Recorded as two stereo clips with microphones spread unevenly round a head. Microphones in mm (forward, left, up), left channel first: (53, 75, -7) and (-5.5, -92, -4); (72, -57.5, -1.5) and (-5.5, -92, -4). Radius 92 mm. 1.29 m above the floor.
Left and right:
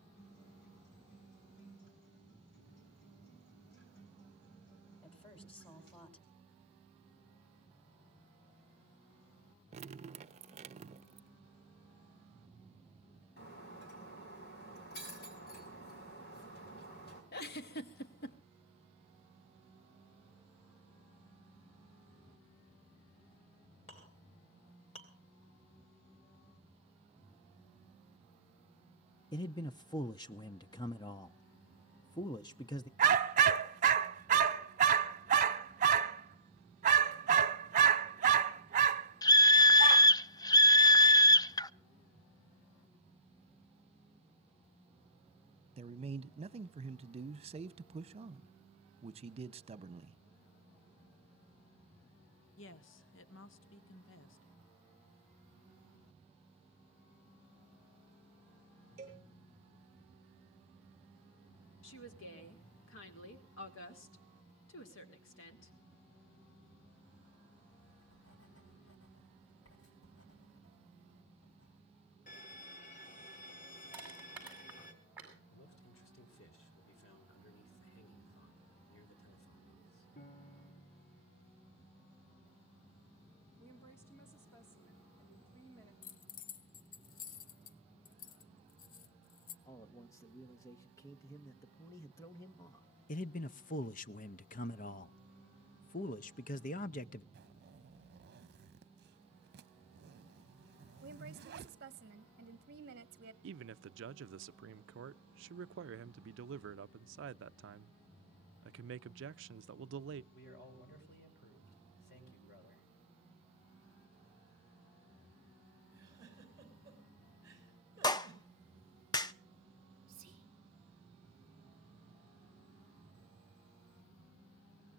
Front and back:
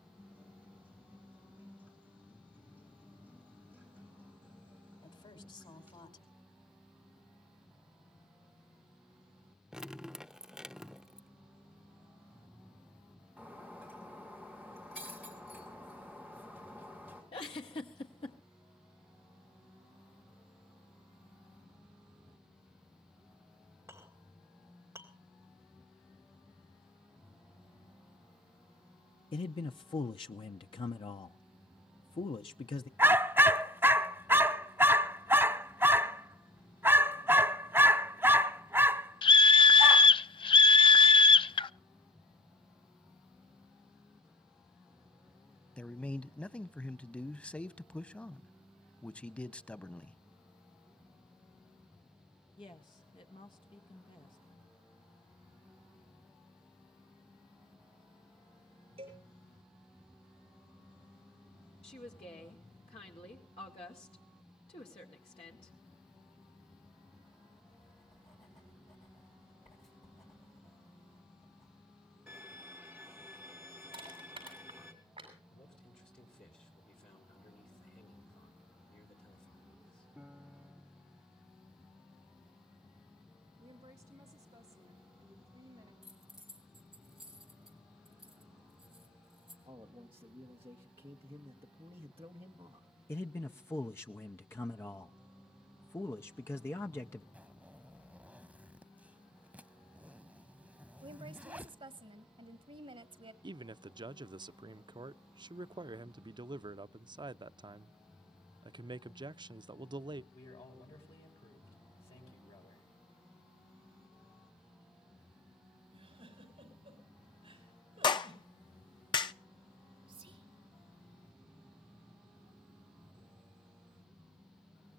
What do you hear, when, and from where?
0.2 s a guitar: 110° left, 7 m
5.0 s a woman speaking: 15° left, 4.5 m
9.7 s dripping: 70° right, 0.6 m
13.4 s breaking glass: 110° left, 5.5 m
17.3 s a giggle: 45° left, 1.2 m
23.9 s a clink: 130° left, 2.5 m
29.3 s a man speaking: straight ahead, 0.6 m
33.0 s a dog barking: 105° right, 1.1 m
39.2 s a scream: straight ahead, 0.6 m
45.8 s a man speaking: 55° right, 0.9 m
52.6 s a woman speaking: 80° left, 0.8 m
59.0 s a cowbell: 170° right, 7.5 m
61.8 s a woman speaking: 60° left, 2.5 m
67.7 s writing: 75° left, 4.5 m
72.3 s a violin: 120° left, 2.5 m
73.9 s crushing: 170° left, 7 m
75.5 s a man speaking: 65° left, 4 m
80.2 s a piano: 120° left, 1.3 m
83.6 s a woman speaking: 150° left, 3 m
86.0 s keys jangling: 115° left, 0.6 m
89.7 s a man speaking: 145° left, 1.3 m
93.1 s a man speaking: 85° left, 0.6 m
97.3 s a zipper: 80° right, 0.8 m
101.0 s a woman speaking: 150° right, 1.5 m
103.4 s a man speaking: 125° right, 0.5 m
110.3 s a man speaking: 40° left, 5.5 m
115.9 s a giggle: 175° left, 6 m
118.0 s a clap: 5° left, 0.7 m
120.1 s whispering: 155° right, 3 m